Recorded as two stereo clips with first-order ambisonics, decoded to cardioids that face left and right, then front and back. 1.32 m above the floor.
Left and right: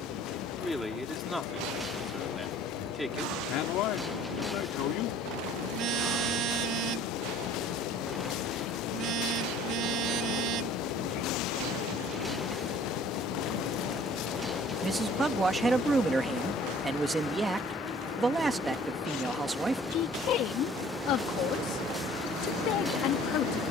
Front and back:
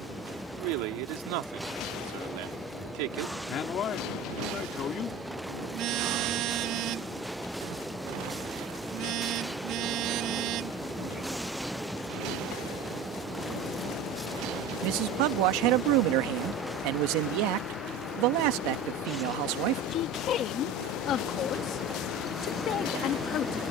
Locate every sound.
0.5 s a man speaking: 175° left
3.5 s a man speaking: 55° left
5.7 s a car horn: 135° right
14.8 s a man speaking: 165° right
19.9 s a woman speaking: 50° left